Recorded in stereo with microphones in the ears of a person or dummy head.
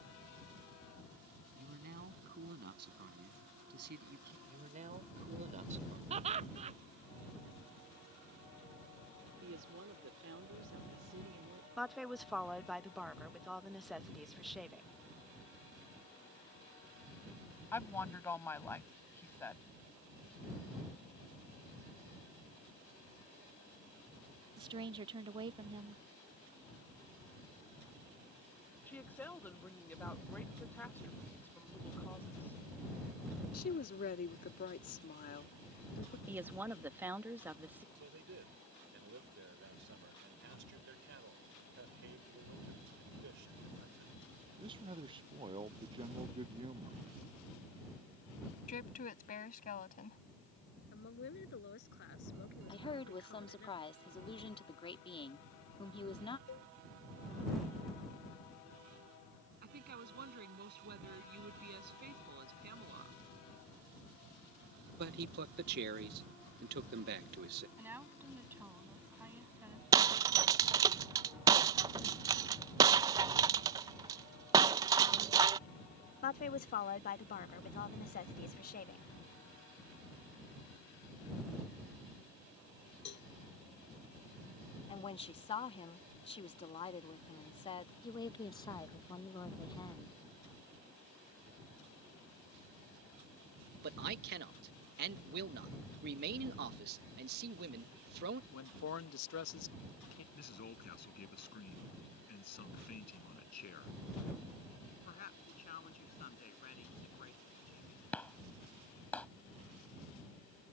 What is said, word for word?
You are now cool enough, Sophronia, to see that you can. You are now cool enough, Sophronia. He is one of the founders of the city. Matvey was followed by the barber with all the necessities for shaving. I've wandered all my life, he said. The stranger turned away from him. She excelled in bringing about great catastrophes from little causes. She was ready with a bright smile. He is one of the founders of the city. So they did, and lived there that summer, and pastured their cattle, cut hay for the wilderness, and fished for breakfast. This rather spoiled the general good humor. Dripped to its bare skeleton. Among women of the lowest class, smoking was I heard with some surprise his allusion to the great being, whom he was not. I think I was wondering most whether you would be as faithful as Pamela. But he plucked the cherries and took them back to his city. Announced in the tone of pious satisfaction. Matvey was followed by the barber with all the necessities for shaving. And when she saw him, she was delighted with him and said, he waved me aside with one lordly hand. But I cannot, and will not, remain in office and see women thrown... When foreign distresses came... Missus Oldcastle gave a scream and sunk fainting on a chair. Perhaps we'll challenge you someday, Rennie, to grace the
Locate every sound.
1.6 s a man speaking: 55° right (ahead or behind)
4.5 s a man speaking: 40° right (ahead or behind)
6.1 s laughter: 40° right (ahead or behind)
9.4 s a woman speaking: 70° right (ahead or behind)
11.8 s a woman speaking: 5° right (ahead or behind)
17.7 s a woman speaking: 10° left (ahead or behind)
24.6 s a woman speaking: 25° right (ahead or behind)
28.9 s a woman speaking: 5° left (ahead or behind)
33.5 s a woman speaking: 45° left (ahead or behind)
36.3 s a woman speaking: 10° right (ahead or behind)
38.0 s a man speaking: 65° right (ahead or behind)
44.6 s a man speaking: 25° right (ahead or behind)
48.7 s a woman speaking: 40° left (ahead or behind)
50.9 s a woman speaking: 55° left (ahead or behind)
52.7 s a woman speaking: 20° left (ahead or behind)
56.5 s a cowbell: 55° left (ahead or behind)
59.6 s a woman speaking: 55° right (ahead or behind)
65.0 s a man speaking: 55° right (ahead or behind)
67.8 s a woman speaking: 15° right (ahead or behind)
69.9 s breaking glass: 20° right (ahead or behind)
76.2 s a woman speaking: 45° left (ahead or behind)
83.0 s a cowbell: 55° left (ahead or behind)
84.9 s a woman speaking: 25° left (ahead or behind)
88.0 s a woman speaking: 20° left (ahead or behind)
93.8 s a man speaking: 55° right (ahead or behind)
98.5 s a man speaking: 80° left
100.3 s a man speaking: 50° left (ahead or behind)
105.0 s a woman speaking: 40° left (ahead or behind)
108.1 s an explosion: 5° left (ahead or behind)